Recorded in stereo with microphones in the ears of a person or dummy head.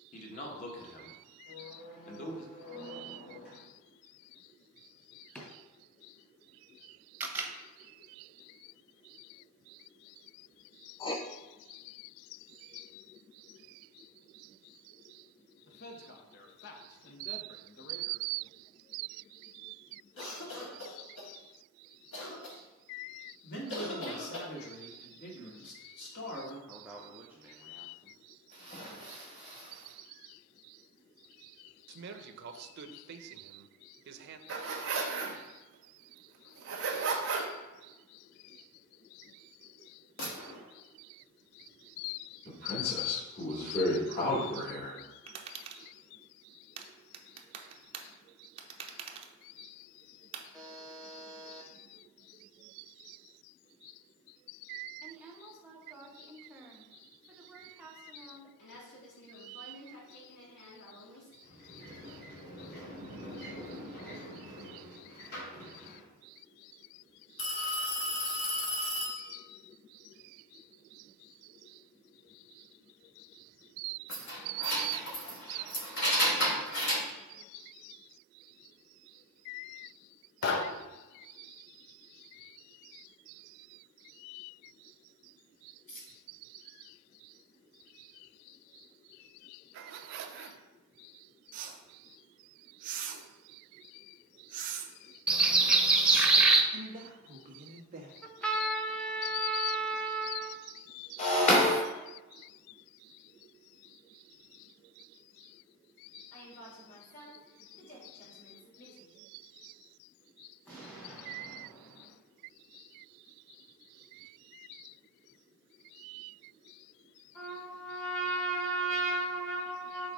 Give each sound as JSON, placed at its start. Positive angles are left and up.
{"t": 0.1, "sound": "a man speaking", "side_deg": 45, "distance_m": 1.7}
{"t": 1.5, "sound": "a squeak", "side_deg": 60, "distance_m": 2.5}
{"t": 5.3, "sound": "a drawer", "side_deg": 15, "distance_m": 1.7}
{"t": 7.2, "sound": "a camera shutter", "side_deg": -10, "distance_m": 1.0}
{"t": 11.0, "sound": "writing", "side_deg": 20, "distance_m": 0.5}
{"t": 15.7, "sound": "a man speaking", "side_deg": 60, "distance_m": 1.1}
{"t": 20.2, "sound": "a cough", "side_deg": 75, "distance_m": 3.0}
{"t": 23.4, "sound": "a man speaking", "side_deg": 70, "distance_m": 2.0}
{"t": 26.7, "sound": "a man speaking", "side_deg": -10, "distance_m": 0.6}
{"t": 28.5, "sound": "a splash", "side_deg": 30, "distance_m": 1.2}
{"t": 31.9, "sound": "a man speaking", "side_deg": -60, "distance_m": 0.8}
{"t": 34.5, "sound": "a zipper", "side_deg": -75, "distance_m": 1.6}
{"t": 40.2, "sound": "a gunshot", "side_deg": 50, "distance_m": 1.5}
{"t": 42.5, "sound": "a man speaking", "side_deg": 60, "distance_m": 3.0}
{"t": 45.3, "sound": "tapping", "side_deg": -30, "distance_m": 0.7}
{"t": 50.5, "sound": "a buzzer", "side_deg": 0, "distance_m": 0.8}
{"t": 55.0, "sound": "a woman speaking", "side_deg": -10, "distance_m": 1.3}
{"t": 58.6, "sound": "a woman speaking", "side_deg": 75, "distance_m": 3.0}
{"t": 61.4, "sound": "a sliding door", "side_deg": 65, "distance_m": 3.5}
{"t": 67.4, "sound": "a phone ringing", "side_deg": 85, "distance_m": 3.0}
{"t": 74.1, "sound": "keys jangling", "side_deg": 65, "distance_m": 2.5}
{"t": 80.4, "sound": "knocking", "side_deg": 55, "distance_m": 0.7}
{"t": 85.9, "sound": "a dropped coin", "side_deg": 50, "distance_m": 2.5}
{"t": 89.7, "sound": "a zipper", "side_deg": -65, "distance_m": 0.8}
{"t": 91.5, "sound": "a whoosh", "side_deg": -40, "distance_m": 0.7}
{"t": 95.3, "sound": "a bird", "side_deg": -5, "distance_m": 0.9}
{"t": 96.7, "sound": "a woman speaking", "side_deg": -45, "distance_m": 1.6}
{"t": 98.2, "sound": "a trumpet", "side_deg": 10, "distance_m": 0.7}
{"t": 101.2, "sound": "breaking glass", "side_deg": 45, "distance_m": 1.9}
{"t": 106.3, "sound": "a woman speaking", "side_deg": 50, "distance_m": 3.0}
{"t": 110.7, "sound": "an explosion", "side_deg": 5, "distance_m": 2.5}
{"t": 117.3, "sound": "a trumpet", "side_deg": 10, "distance_m": 1.6}